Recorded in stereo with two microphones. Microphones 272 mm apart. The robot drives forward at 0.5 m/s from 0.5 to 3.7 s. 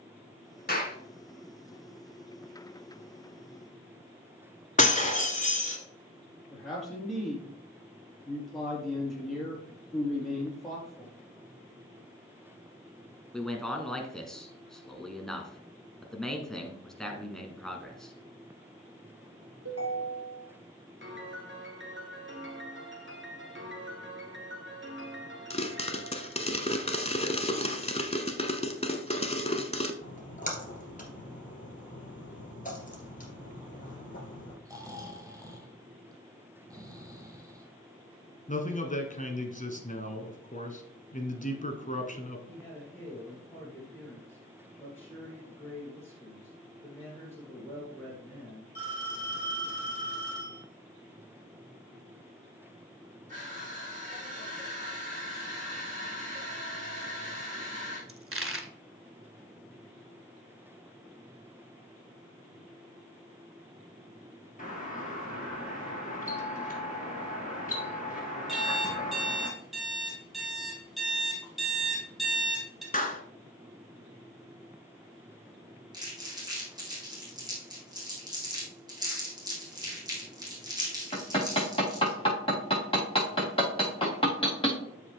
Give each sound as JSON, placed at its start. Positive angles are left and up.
{"t": 0.7, "sound": "a clap", "side_deg": 35, "distance_m": 1.7}
{"t": 4.8, "sound": "breaking glass", "side_deg": 30, "distance_m": 1.0}
{"t": 6.5, "sound": "a man speaking", "side_deg": 0, "distance_m": 4.0}
{"t": 13.3, "sound": "a man speaking", "side_deg": 0, "distance_m": 1.3}
{"t": 19.6, "sound": "a ringtone", "side_deg": -65, "distance_m": 2.0}
{"t": 21.0, "sound": "a piano", "side_deg": -45, "distance_m": 1.9}
{"t": 25.5, "sound": "a pop", "side_deg": 25, "distance_m": 0.8}
{"t": 30.0, "sound": "a splash", "side_deg": 30, "distance_m": 2.0}
{"t": 34.6, "sound": "snoring", "side_deg": -10, "distance_m": 2.0}
{"t": 38.5, "sound": "a man speaking", "side_deg": 30, "distance_m": 1.2}
{"t": 42.5, "sound": "a man speaking", "side_deg": 10, "distance_m": 2.5}
{"t": 48.8, "sound": "a phone ringing", "side_deg": -35, "distance_m": 3.5}
{"t": 53.3, "sound": "crushing", "side_deg": -30, "distance_m": 5.5}
{"t": 58.1, "sound": "a dropped coin", "side_deg": -50, "distance_m": 0.8}
{"t": 64.6, "sound": "a doorbell", "side_deg": 30, "distance_m": 3.0}
{"t": 68.5, "sound": "an alarm clock", "side_deg": 0, "distance_m": 3.0}
{"t": 72.9, "sound": "a clap", "side_deg": 30, "distance_m": 1.1}
{"t": 75.9, "sound": "crumpling", "side_deg": -15, "distance_m": 4.5}
{"t": 81.1, "sound": "hammering", "side_deg": 20, "distance_m": 4.0}